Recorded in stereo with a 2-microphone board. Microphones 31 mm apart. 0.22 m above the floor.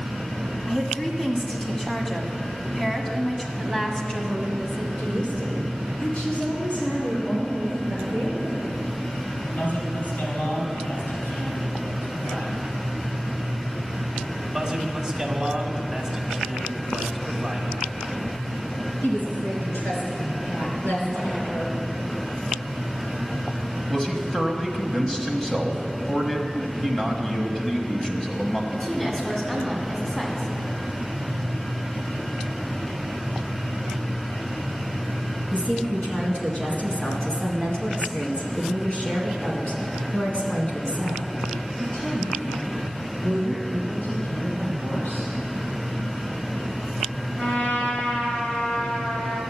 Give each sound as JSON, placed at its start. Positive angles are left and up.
{"t": 0.7, "sound": "a woman speaking", "side_deg": 10, "distance_m": 1.3}
{"t": 3.6, "sound": "a woman speaking", "side_deg": 10, "distance_m": 1.2}
{"t": 5.0, "sound": "a woman speaking", "side_deg": 60, "distance_m": 3.0}
{"t": 9.4, "sound": "a man speaking", "side_deg": 70, "distance_m": 5.0}
{"t": 14.4, "sound": "a man speaking", "side_deg": -20, "distance_m": 1.2}
{"t": 19.0, "sound": "a woman speaking", "side_deg": 65, "distance_m": 3.0}
{"t": 21.1, "sound": "a gunshot", "side_deg": 60, "distance_m": 4.5}
{"t": 23.9, "sound": "a man speaking", "side_deg": 20, "distance_m": 1.1}
{"t": 28.7, "sound": "a woman speaking", "side_deg": 15, "distance_m": 2.0}
{"t": 35.5, "sound": "a woman speaking", "side_deg": 45, "distance_m": 1.9}
{"t": 41.8, "sound": "a woman speaking", "side_deg": 70, "distance_m": 3.0}
{"t": 47.4, "sound": "a trumpet", "side_deg": 50, "distance_m": 2.5}